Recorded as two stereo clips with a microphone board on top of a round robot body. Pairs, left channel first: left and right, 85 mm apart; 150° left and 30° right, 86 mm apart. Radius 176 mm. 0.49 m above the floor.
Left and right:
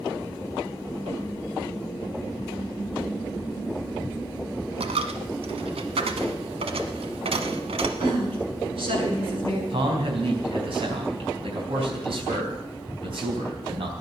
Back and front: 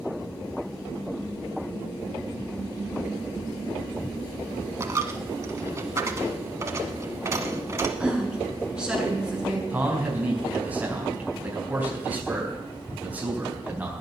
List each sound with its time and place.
4.8 s a dropped coin: 90° right, 1.2 m
8.0 s a woman speaking: 110° right, 8 m
9.7 s a man speaking: 105° right, 4.5 m